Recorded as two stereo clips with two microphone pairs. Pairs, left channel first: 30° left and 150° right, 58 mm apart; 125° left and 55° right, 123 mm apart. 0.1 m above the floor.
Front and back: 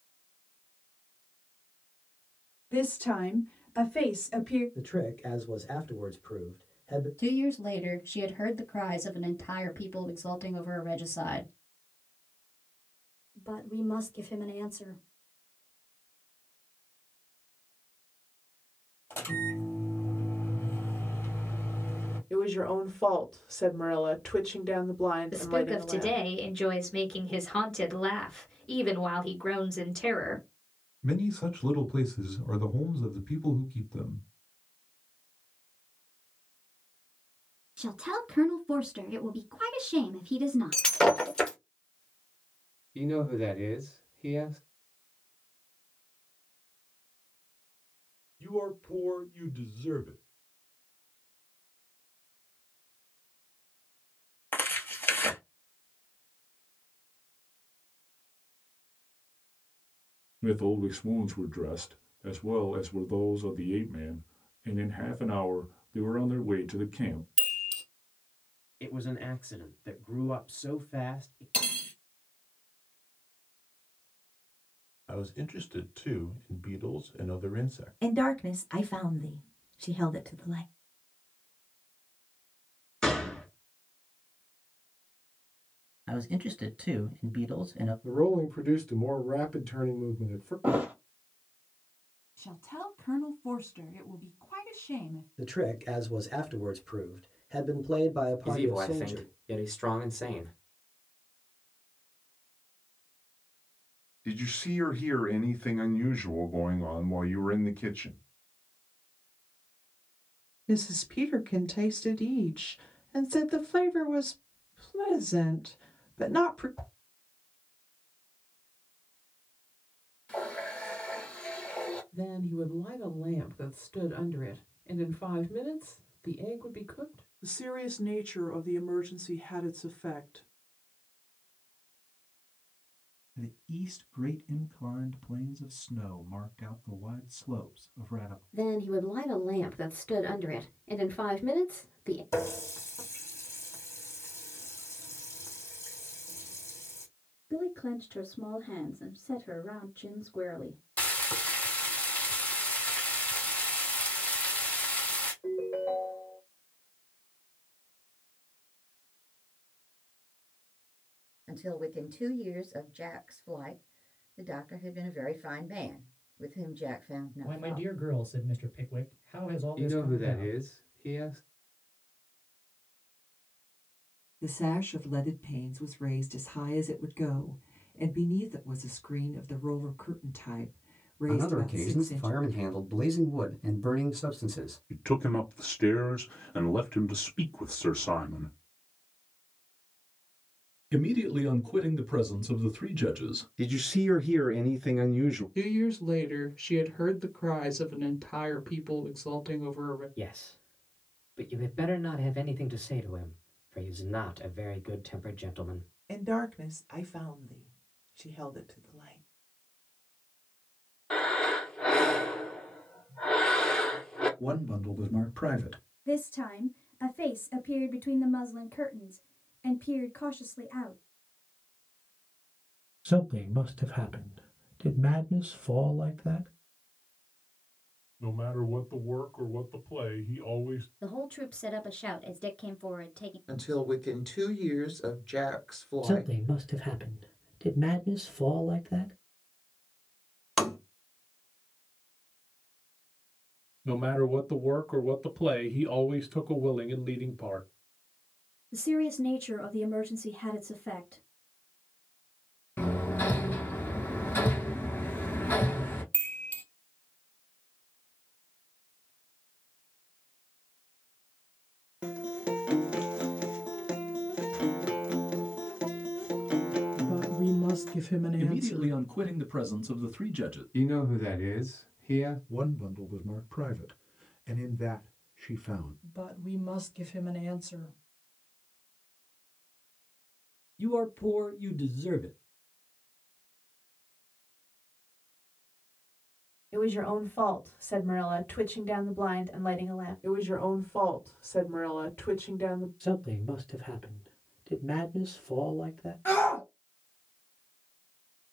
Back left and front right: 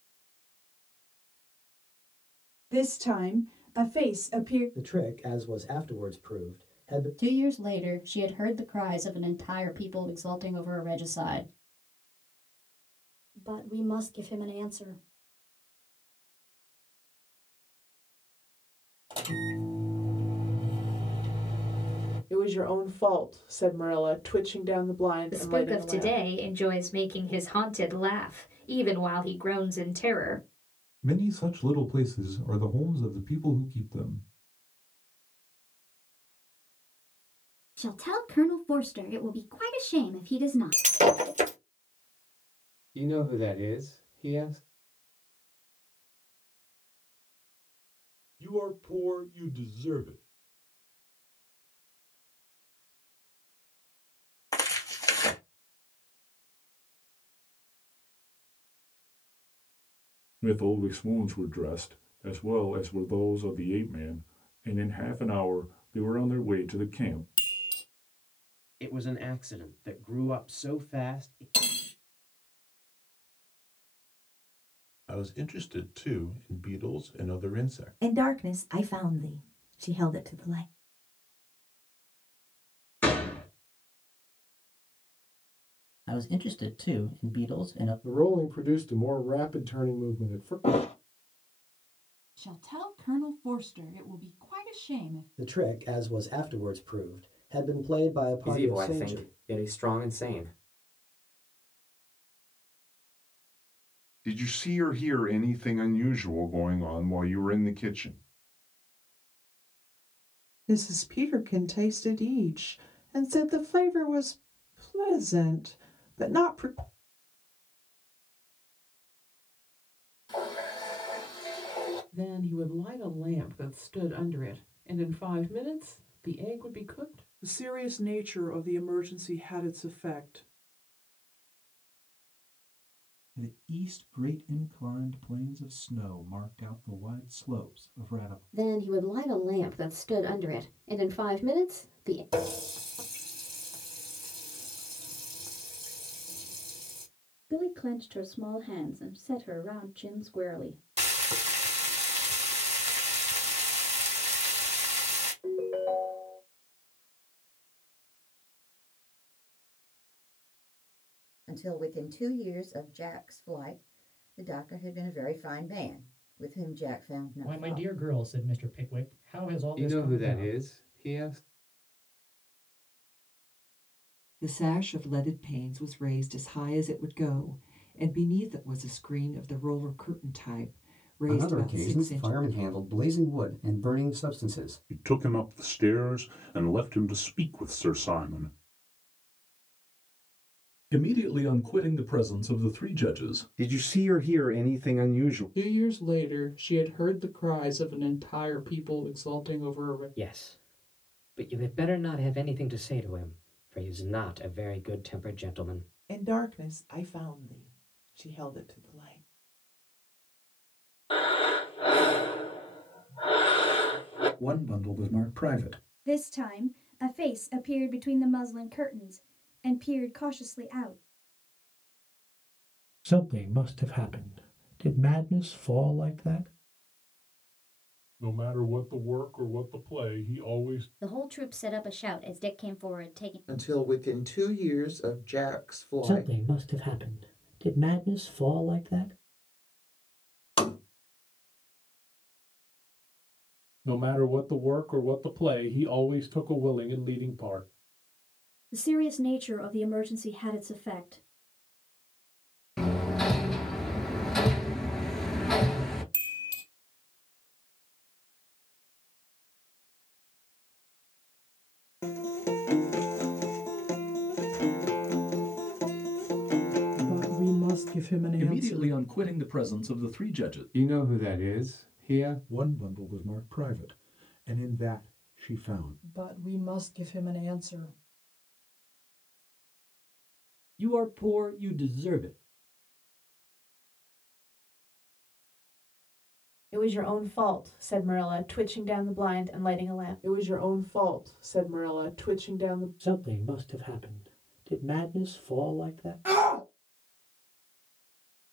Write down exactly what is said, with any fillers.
This time, a face appeared. The trick, as was afterwards proved, had been... Two years later, she had heard the cries of an entire people exulting over a regicide. But we must give him an answer. It was your own fault, said Marilla, twitching down the blind. The spook of today enjoys making his haunted laugh, even while he groans in terror. Many such little places are the homes of the people who keep them. Shall tell Colonel Forster it will be quite a shame if he does not. You know who that is? He asked. You are poor, you deserve it. With Ulrich's wounds were dressed, as well as were those of the ape-man, and in half an hour they were on their way to the camp. It was an accident that grew up so fast. I was interested, too, in beetles and other insects. In darkness I found thee. She held it to the light. I was interested, too, in beetles and... The rolling produced a more rapid turning movement at first. Shall tell Colonel Forster it will be quite a shame if... The trick, as was afterwards proved, had been played by a party of soldiers. He's evil, I think, yet he's strong and sane. Did you see or hear anything unusual going on while you were in the kitchen? Missus Peterkin tasted each, and said the flavor was pleasant, but not pre- Then he would light a lamp that stood under it, and in five minutes the egg would be cooked. The serious nature of the emergency had its effect. The east great inclined plains of snow marked out the wide slopes of Radical. Then he would light a lamp that stood under it, and in five minutes the... Billy clenched her small hands and set her round chin squarely. Until within two years of Jack's flight, the doctor had been a very fine man, with whom Jack found no fault. Why, my dear girl, said Mister Pickwick, how has all this come about? You know who that is? He asked. The sash of leaded panes was raised as high as it would go, and beneath it was a screen of the roller curtain type, raised about six inches. On other occasions, the fireman handled blazing wood and burning substances. He took him up the stairs and left him to speak with Sir Simon. Immediately on quitting the presence of the three judges. Did you see or hear anything unusual? Two years later, she had heard the cries of an entire people exulting over a... Yes, but you had better not have anything to say to him, for he is not a very good-tempered gentleman. In darkness I found thee. She held it to the light. One bundle was marked private. This time, a face appeared between the muslin curtains and peered cautiously out. Something must have happened. Did madness fall like that? No matter what the work or what the play, he always... The whole troop set up a shout as Dick came forward, taking... Until within two years of Jack's flight... Something must have happened. Did madness fall like that? No matter what the work or what the play, he always took a willing and leading part. The serious nature of the emergency had its effect. But we must give him an answer. Immediately on quitting the presence of the three judges. You know who that is? Here? One bundle was marked private, and in that she found. But we must give him an answer. You are poor, you deserve it. It was your own fault, said Marilla, twitching down the blind and lighting a lamp. It was your own fault, said Marilla, twitching down the... Something must have happened. Did madness fall like that? Ah!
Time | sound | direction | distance
2.7 | a woman speaking | 5° right | 2 m
4.8 | a man speaking | 15° right | 1.9 m
7.2 | a woman speaking | 5° left | 2.0 m
13.3 | a woman speaking | 15° right | 2 m
19.1 | a microwave | 15° right | 2 m
22.3 | a woman speaking | 95° left | 1.6 m
25.3 | a woman speaking | 95° left | 1.6 m
31.0 | a man speaking | 100° left | 1.9 m
37.8 | a woman speaking | 175° left | 1.5 m
40.7 | breaking glass | 50° right | 1.1 m
43.0 | a man speaking | 65° right | 1.8 m
48.4 | a man speaking | 15° right | 2.5 m
54.5 | tearing paper | 70° left | 1.0 m
60.4 | a man speaking | 165° left | 1.3 m
67.4 | a chime | 100° left | 1.5 m
68.8 | a man speaking | 20° left | 1.7 m
71.5 | cutlery clinking | 90° left | 1.3 m
75.1 | a man speaking | 40° left | 1.8 m
78.0 | a woman speaking | 30° right | 1.5 m
83.0 | a gunshot | 80° left | 1.6 m
86.1 | a man speaking | 150° left | 1.7 m
88.0 | a man speaking | 105° left | 1.5 m
90.6 | a thud | 150° left | 0.8 m
92.4 | a woman speaking | 10° right | 2.5 m
95.4 | a man speaking | 65° right | 2 m
98.5 | a man speaking | 105° left | 1.6 m
104.2 | a man speaking | 50° left | 1.3 m
110.7 | a woman speaking | 30° right | 1.5 m
116.8 | a whoosh | 70° right | 1.4 m
120.3 | a running tap | 90° left | 1.4 m
122.1 | a woman speaking | 10° left | 2 m
127.4 | a woman speaking | straight ahead | 1.2 m
133.4 | a man speaking | 60° right | 2 m
138.5 | a woman speaking | 15° right | 1.4 m
142.3 | a running tap | 5° right | 2 m
147.5 | a woman speaking | 10° left | 1.5 m
151.0 | frying | 35° right | 1.7 m
155.4 | a ringtone | 15° left | 1.5 m
161.5 | a woman speaking | 155° left | 1.7 m
167.4 | a man speaking | 20° left | 2 m
169.8 | a man speaking | 45° left | 1.7 m
174.4 | a woman speaking | 50° left | 1.9 m
181.3 | a man speaking | 65° right | 2 m
184.9 | a man speaking | 20° right | 1.2 m
190.9 | a man speaking | 135° left | 1.9 m
193.6 | a man speaking | 80° right | 1.2 m
195.6 | a woman speaking | 110° left | 1.6 m
200.2 | a man speaking | 50° left | 1.8 m
206.1 | a woman speaking | 115° left | 1.6 m
211.1 | breathing | 100° left | 1.1 m
214.4 | a man speaking | 70° left | 1.6 m
216.1 | a woman speaking | 30° left | 1.3 m
223.1 | a man speaking | 120° right | 1.3 m
228.2 | a man speaking | 10° right | 2 m
231.0 | a woman speaking | 50° left | 1.1 m
233.5 | a woman speaking | 115° left | 1.3 m
236.0 | a man speaking | 70° right | 1.8 m
240.6 | tapping | 115° left | 1.4 m
243.8 | a man speaking | 65° right | 1.4 m
248.7 | a woman speaking | 65° left | 1.4 m
252.8 | hammering | 40° left | 1.0 m
256.1 | a chime | 75° left | 2 m
262.0 | a guitar | 175° left | 0.7 m
266.9 | a woman speaking | 55° right | 1.1 m
268.4 | a man speaking | 170° right | 1.2 m
270.7 | a man speaking | 10° left | 1.9 m
272.5 | a man speaking | 65° right | 1.8 m
276.0 | a woman speaking | 50° right | 1.8 m
280.8 | a man speaking | 15° left | 2 m
286.7 | a woman speaking | 60° left | 1.9 m
290.2 | a woman speaking | 15° right | 2.5 m
293.0 | a man speaking | 50° right | 1.7 m
296.2 | a shout | 10° left | 2.5 m